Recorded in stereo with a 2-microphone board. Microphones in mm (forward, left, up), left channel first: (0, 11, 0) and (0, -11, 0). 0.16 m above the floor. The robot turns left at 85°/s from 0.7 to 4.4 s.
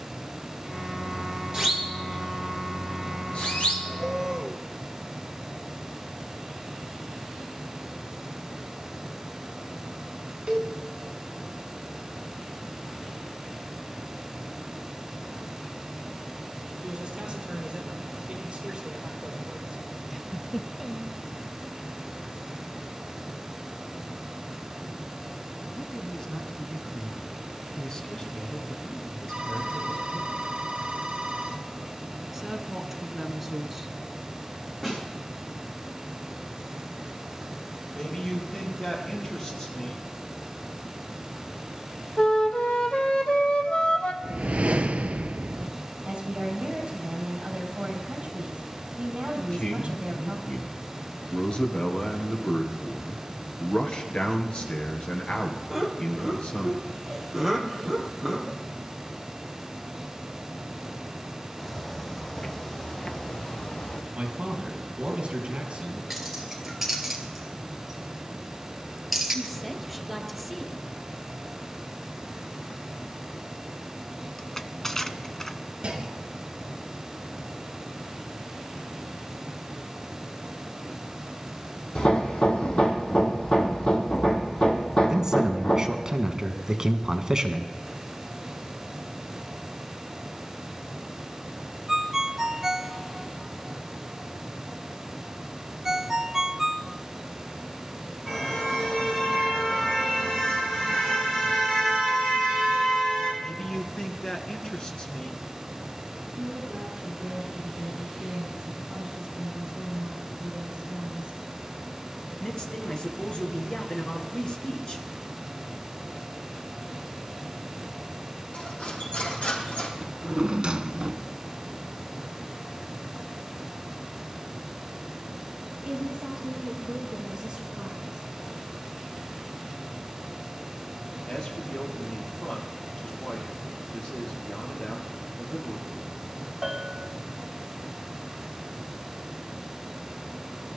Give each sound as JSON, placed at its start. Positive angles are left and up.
{"t": 1.5, "sound": "a siren", "side_deg": -35, "distance_m": 4.0}
{"t": 3.9, "sound": "a bird", "azimuth_deg": 5, "distance_m": 1.6}
{"t": 10.5, "sound": "a cowbell", "side_deg": -55, "distance_m": 4.0}
{"t": 16.8, "sound": "a man speaking", "side_deg": -40, "distance_m": 4.5}
{"t": 20.1, "sound": "a giggle", "side_deg": -5, "distance_m": 1.0}
{"t": 25.8, "sound": "a man speaking", "side_deg": 30, "distance_m": 1.6}
{"t": 29.3, "sound": "a phone ringing", "side_deg": -50, "distance_m": 2.5}
{"t": 32.3, "sound": "a woman speaking", "side_deg": -5, "distance_m": 1.6}
{"t": 34.8, "sound": "a snare drum", "side_deg": 10, "distance_m": 9.5}
{"t": 37.9, "sound": "a man speaking", "side_deg": 25, "distance_m": 5.5}
{"t": 42.2, "sound": "a flute", "side_deg": 60, "distance_m": 1.6}
{"t": 44.2, "sound": "a whoosh", "side_deg": -80, "distance_m": 0.6}
{"t": 46.0, "sound": "a woman speaking", "side_deg": -45, "distance_m": 4.5}
{"t": 49.4, "sound": "a man speaking", "side_deg": 55, "distance_m": 3.0}
{"t": 55.7, "sound": "laughter", "side_deg": -5, "distance_m": 4.0}
{"t": 61.6, "sound": "footsteps", "side_deg": 10, "distance_m": 1.9}
{"t": 64.1, "sound": "a man speaking", "side_deg": -50, "distance_m": 4.5}
{"t": 66.1, "sound": "keys jangling", "side_deg": -5, "distance_m": 2.5}
{"t": 69.3, "sound": "a woman speaking", "side_deg": 0, "distance_m": 2.0}
{"t": 74.4, "sound": "crushing", "side_deg": 20, "distance_m": 0.8}
{"t": 75.8, "sound": "a clunk", "side_deg": -45, "distance_m": 1.4}
{"t": 82.0, "sound": "hammering", "side_deg": 55, "distance_m": 2.5}
{"t": 85.1, "sound": "a man speaking", "side_deg": -30, "distance_m": 1.3}
{"t": 91.9, "sound": "a ringtone", "side_deg": -20, "distance_m": 0.9}
{"t": 98.3, "sound": "a car horn", "side_deg": 25, "distance_m": 9.0}
{"t": 103.4, "sound": "a man speaking", "side_deg": 35, "distance_m": 2.0}
{"t": 106.2, "sound": "a woman speaking", "side_deg": -55, "distance_m": 3.5}
{"t": 112.4, "sound": "a man speaking", "side_deg": 40, "distance_m": 2.5}
{"t": 118.5, "sound": "cutlery clinking", "side_deg": 65, "distance_m": 5.0}
{"t": 120.0, "sound": "a drawer", "side_deg": -40, "distance_m": 0.7}
{"t": 125.8, "sound": "a woman speaking", "side_deg": -25, "distance_m": 4.5}
{"t": 131.3, "sound": "a man speaking", "side_deg": 35, "distance_m": 4.5}
{"t": 136.6, "sound": "a bell", "side_deg": -15, "distance_m": 1.1}